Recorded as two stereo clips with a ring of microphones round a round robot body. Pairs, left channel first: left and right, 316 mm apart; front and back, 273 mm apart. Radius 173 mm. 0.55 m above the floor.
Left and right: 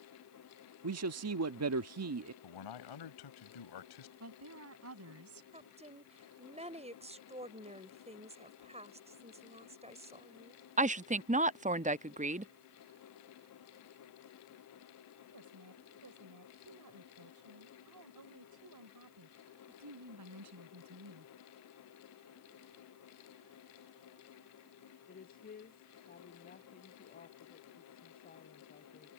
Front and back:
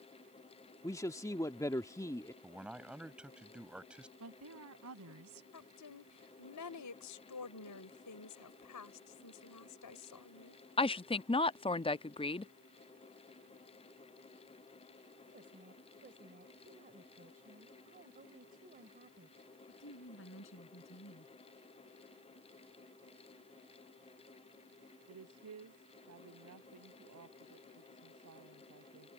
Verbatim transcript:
We shall see what better he... But when I undertook to do artistic... But there are others. Captain, many extraordinary things have passed since last I saw you. I should think not, Thorndyke agreed. It is his having nothing to offer but silence, I think.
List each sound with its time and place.
0.8 s a man speaking: 75° right
2.4 s a man speaking: 95° left
4.2 s a woman speaking: 135° right
5.5 s a woman speaking: 20° right
10.8 s a woman speaking: 50° right
15.3 s a woman speaking: 115° right
19.7 s a woman speaking: 55° right
25.1 s a woman speaking: 155° left